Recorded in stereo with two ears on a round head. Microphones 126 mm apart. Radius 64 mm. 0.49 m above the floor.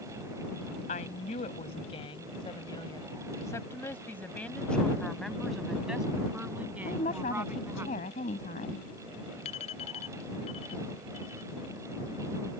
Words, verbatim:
I knew it was a gang, said Amelia. Septimus, these abandoned children are members of a desperate burgling gang. I'd much rather take the chair at any time.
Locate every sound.
0.9 s a woman speaking: 55° left (ahead or behind); by 7.8 s 15° right (ahead or behind)
6.8 s a woman speaking: 50° left (ahead or behind)
9.4 s an alarm: 45° left (ahead or behind)